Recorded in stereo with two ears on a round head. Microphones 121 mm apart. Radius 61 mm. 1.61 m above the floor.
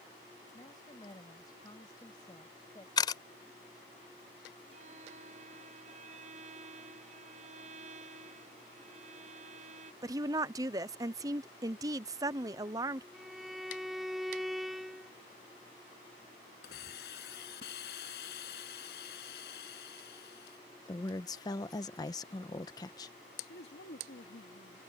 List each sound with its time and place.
0.5 s a woman speaking: 30° left (ahead or behind)
3.0 s a camera shutter: 30° left (ahead or behind)
4.7 s a violin: 55° right (ahead or behind)
10.0 s a woman speaking: 25° right (ahead or behind)
13.1 s a violin: centre (ahead or behind)
16.6 s a hiss: 80° left
20.9 s a woman speaking: 25° left (ahead or behind)
23.5 s a man speaking: 90° left